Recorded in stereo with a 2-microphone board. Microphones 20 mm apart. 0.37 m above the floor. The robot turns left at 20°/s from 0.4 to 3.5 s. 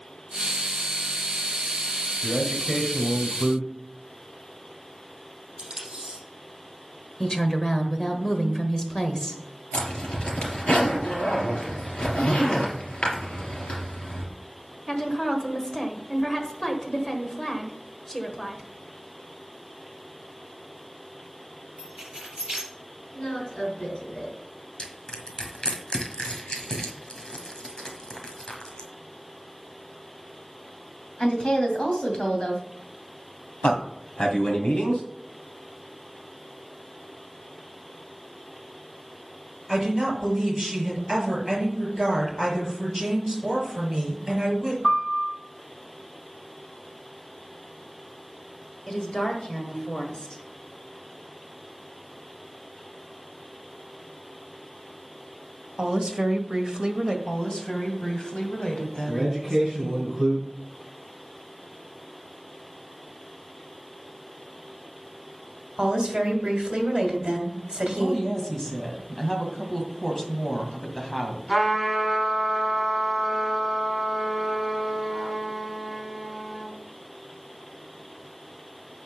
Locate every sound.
2.2 s a man speaking: centre (ahead or behind), 2 m; by 3.7 s 20° left (ahead or behind), 2 m
5.6 s tape being pulled: 50° right (ahead or behind), 4.5 m
7.2 s a woman speaking: 35° left (ahead or behind), 1.3 m
9.7 s a zipper: 85° left, 3 m
14.9 s a woman speaking: 35° left (ahead or behind), 1.2 m
21.8 s keys jangling: 55° right (ahead or behind), 5 m
23.1 s a woman speaking: 50° left (ahead or behind), 2.5 m
24.8 s crushing: 45° left (ahead or behind), 1.6 m
31.2 s a woman speaking: 60° left (ahead or behind), 2 m
33.6 s a man speaking: 65° left (ahead or behind), 2 m
39.7 s a woman speaking: 25° right (ahead or behind), 6 m
44.8 s a piano: 65° left (ahead or behind), 3.5 m
48.9 s a woman speaking: 45° left (ahead or behind), 1.7 m
55.8 s a woman speaking: 50° right (ahead or behind), 1.4 m
57.3 s a woman speaking: 50° left (ahead or behind), 2 m
59.1 s a man speaking: 30° right (ahead or behind), 4 m
65.8 s a woman speaking: 55° right (ahead or behind), 2.5 m
68.0 s a woman speaking: 15° left (ahead or behind), 2.5 m
71.5 s a trumpet: 15° left (ahead or behind), 1.7 m